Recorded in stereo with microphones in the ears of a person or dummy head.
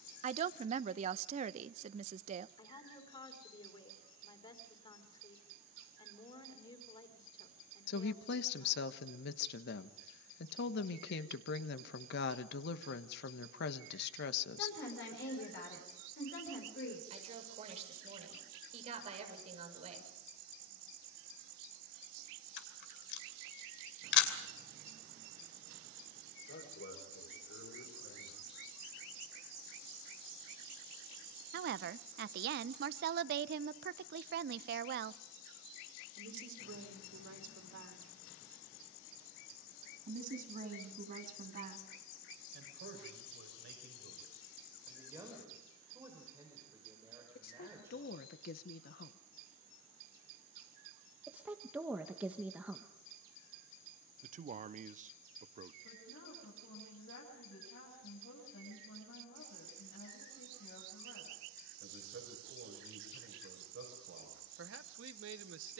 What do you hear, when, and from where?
0.2 s a woman speaking: 45° right (ahead or behind), 0.7 m
2.6 s a woman speaking: 40° left (ahead or behind), 3 m
7.9 s a woman speaking: 60° left (ahead or behind), 1.3 m
14.6 s a woman speaking: 60° left (ahead or behind), 5 m
17.1 s a woman speaking: 40° right (ahead or behind), 6.5 m
22.6 s a camera shutter: 65° left (ahead or behind), 2.5 m
26.5 s a man speaking: 75° left (ahead or behind), 5 m
31.5 s a woman speaking: 65° right (ahead or behind), 0.7 m
36.2 s a woman speaking: 80° right, 5 m
40.1 s a woman speaking: 45° right (ahead or behind), 3 m
42.5 s a man speaking: 75° right (ahead or behind), 5.5 m
44.9 s a man speaking: 20° right (ahead or behind), 5.5 m
47.4 s a woman speaking: 50° left (ahead or behind), 0.9 m
51.3 s a woman speaking: 15° right (ahead or behind), 1.3 m
54.2 s a man speaking: 35° right (ahead or behind), 0.7 m
55.8 s a woman speaking: 70° left (ahead or behind), 8.5 m
61.8 s a man speaking: 75° right (ahead or behind), 6.5 m
64.6 s a man speaking: 75° right (ahead or behind), 1.1 m